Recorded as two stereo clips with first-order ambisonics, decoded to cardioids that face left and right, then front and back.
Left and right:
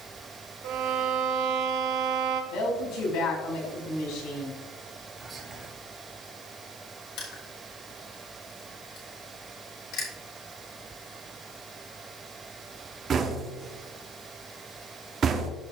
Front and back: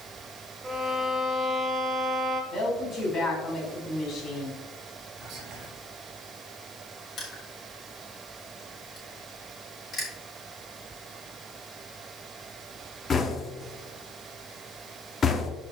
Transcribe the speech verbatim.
They'll put you back on the cooking machine.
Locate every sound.
0.6 s a violin: 110° right, 0.8 m
2.5 s a woman speaking: 65° left, 3.5 m
5.2 s whispering: 155° right, 1.7 m
7.2 s crushing: 65° left, 2.5 m
13.1 s knocking: 55° right, 0.7 m